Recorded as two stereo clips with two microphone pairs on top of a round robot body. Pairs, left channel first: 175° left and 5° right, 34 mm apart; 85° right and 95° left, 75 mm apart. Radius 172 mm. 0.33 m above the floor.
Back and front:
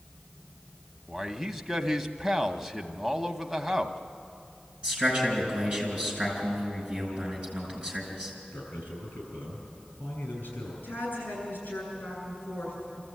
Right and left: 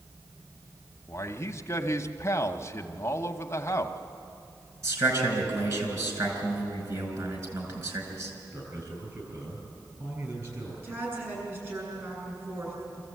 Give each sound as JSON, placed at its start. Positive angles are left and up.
{"t": 1.1, "sound": "a man speaking", "azimuth_deg": -100, "distance_m": 1.2}
{"t": 4.8, "sound": "a man speaking", "azimuth_deg": 55, "distance_m": 5.0}
{"t": 8.5, "sound": "a man speaking", "azimuth_deg": 145, "distance_m": 7.0}
{"t": 10.8, "sound": "a woman speaking", "azimuth_deg": 145, "distance_m": 8.5}